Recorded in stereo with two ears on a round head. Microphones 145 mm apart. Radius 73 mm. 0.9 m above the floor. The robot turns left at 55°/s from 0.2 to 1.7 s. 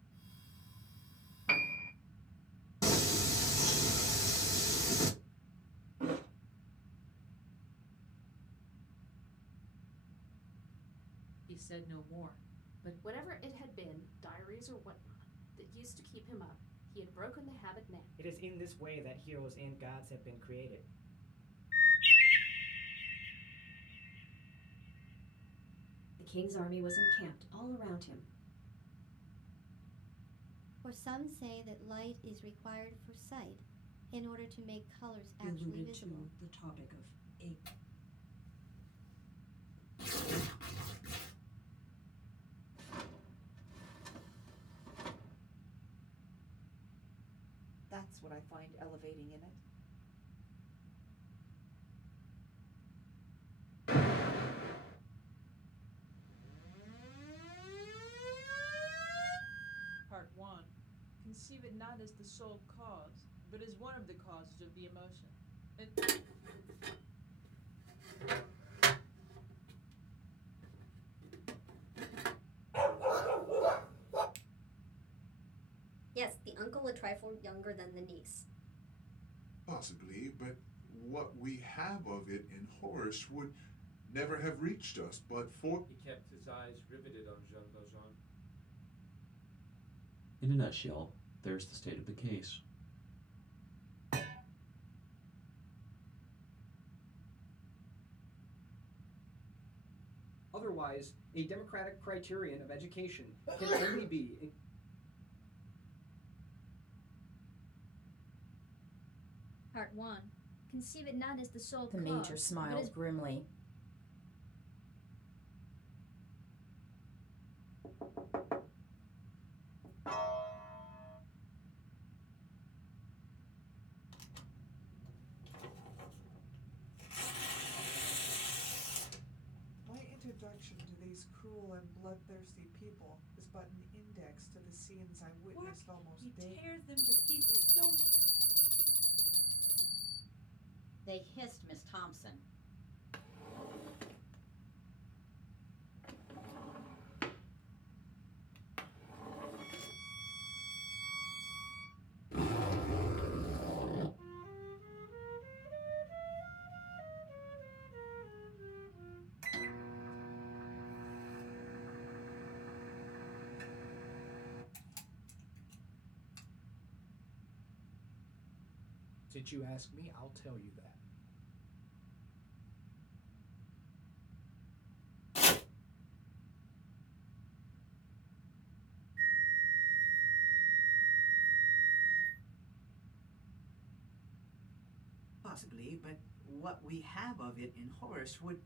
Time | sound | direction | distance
1.5 | a piano | 5° left (ahead or behind) | 0.6 m
2.8 | singing | 20° left (ahead or behind) | 1.0 m
6.0 | a thud | 45° right (ahead or behind) | 1.0 m
11.5 | a woman speaking | 70° left (ahead or behind) | 1.0 m
13.0 | a woman speaking | 20° left (ahead or behind) | 1.1 m
18.2 | a man speaking | 30° right (ahead or behind) | 0.9 m
21.7 | a bird | 45° left (ahead or behind) | 0.5 m
26.2 | a woman speaking | 65° left (ahead or behind) | 1.0 m
30.8 | a woman speaking | 30° right (ahead or behind) | 0.6 m
35.4 | a woman speaking | 45° left (ahead or behind) | 1.0 m
37.6 | tearing paper | 60° left (ahead or behind) | 1.2 m
42.8 | a drawer | 5° left (ahead or behind) | 0.9 m
47.9 | a woman speaking | 5° left (ahead or behind) | 0.9 m
53.9 | an alarm | 70° left (ahead or behind) | 0.9 m
58.5 | a flute | 75° right (ahead or behind) | 0.6 m
60.1 | a woman speaking | 20° right (ahead or behind) | 0.6 m
66.0 | dishes clattering | 70° right (ahead or behind) | 0.7 m
72.7 | a dog barking | 10° left (ahead or behind) | 1.3 m
74.3 | a finger snap | 30° right (ahead or behind) | 0.5 m
76.2 | a woman speaking | 50° right (ahead or behind) | 0.9 m
79.7 | a man speaking | 55° left (ahead or behind) | 1.2 m
85.9 | a man speaking | 65° left (ahead or behind) | 1.3 m
90.4 | a man speaking | 20° left (ahead or behind) | 0.9 m
94.1 | a thud | 45° right (ahead or behind) | 0.6 m
100.5 | a man speaking | 35° left (ahead or behind) | 0.9 m
103.5 | a sneeze | 30° left (ahead or behind) | 1.0 m
109.7 | a woman speaking | 60° left (ahead or behind) | 0.6 m
111.9 | a woman speaking | 15° left (ahead or behind) | 0.7 m
117.8 | knocking | 15° left (ahead or behind) | 0.9 m
120.1 | a piano | 5° left (ahead or behind) | 0.7 m
124.1 | tearing paper | 35° left (ahead or behind) | 0.9 m
129.9 | a woman speaking | 5° left (ahead or behind) | 1.5 m
135.5 | a woman speaking | 35° left (ahead or behind) | 0.9 m
137.0 | a bell | 25° left (ahead or behind) | 1.3 m
141.1 | a woman speaking | 20° left (ahead or behind) | 0.8 m
143.1 | a drawer | 10° left (ahead or behind) | 0.6 m
149.6 | a violin | centre (ahead or behind) | 0.8 m
152.3 | a zipper | 60° left (ahead or behind) | 1.0 m
154.2 | a flute | 40° right (ahead or behind) | 1.3 m
159.4 | a microwave | 60° right (ahead or behind) | 0.9 m
164.7 | a camera shutter | 25° left (ahead or behind) | 1.1 m
169.3 | a man speaking | 15° left (ahead or behind) | 0.6 m
175.3 | chopping | 40° left (ahead or behind) | 0.7 m
179.2 | a flute | 70° right (ahead or behind) | 1.1 m
185.4 | a man speaking | 5° left (ahead or behind) | 1.5 m